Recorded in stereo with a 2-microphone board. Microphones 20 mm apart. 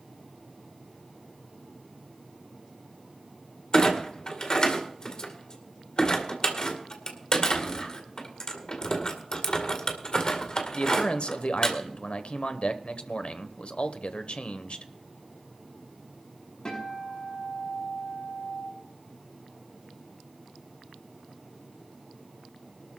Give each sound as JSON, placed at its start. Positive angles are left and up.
{"t": 3.7, "sound": "a clunk", "side_deg": 45, "distance_m": 1.8}
{"t": 10.7, "sound": "a man speaking", "side_deg": 65, "distance_m": 1.0}
{"t": 16.6, "sound": "a guitar", "side_deg": 35, "distance_m": 6.0}